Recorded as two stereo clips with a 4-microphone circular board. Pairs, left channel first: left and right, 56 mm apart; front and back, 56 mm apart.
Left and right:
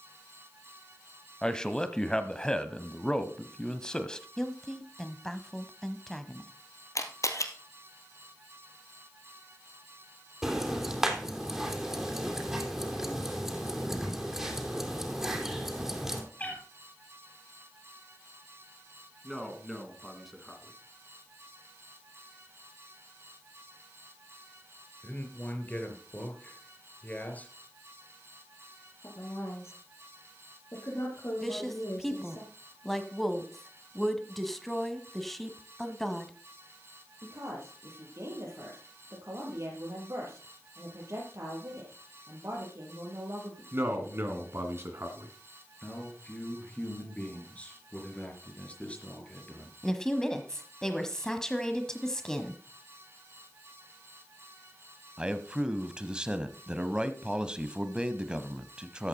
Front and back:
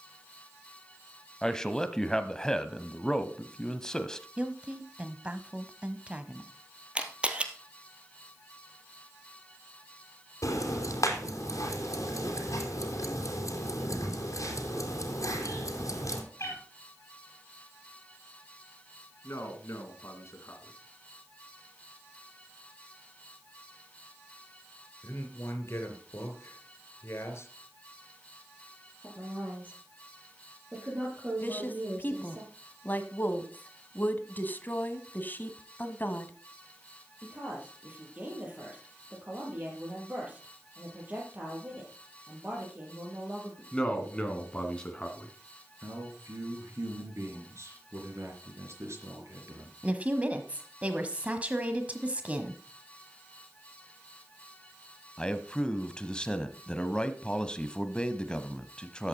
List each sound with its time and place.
1.4 s a man speaking: 50° left, 1.0 m
4.4 s a woman speaking: 160° left, 1.0 m
7.0 s a camera shutter: 110° left, 1.6 m
10.4 s ticking: 5° right, 2.5 m
16.4 s a cat meowing: 30° left, 3 m
19.2 s a man speaking: 5° left, 2.5 m
25.0 s a man speaking: 30° left, 3 m
29.0 s a woman speaking: 125° left, 4.5 m
31.4 s a woman speaking: 10° left, 1.4 m
37.2 s a woman speaking: 120° right, 5.5 m
43.7 s a man speaking: 70° right, 2 m
45.8 s a man speaking: 155° left, 4 m
49.8 s a woman speaking: 160° left, 1.1 m
55.2 s a man speaking: 40° right, 1.0 m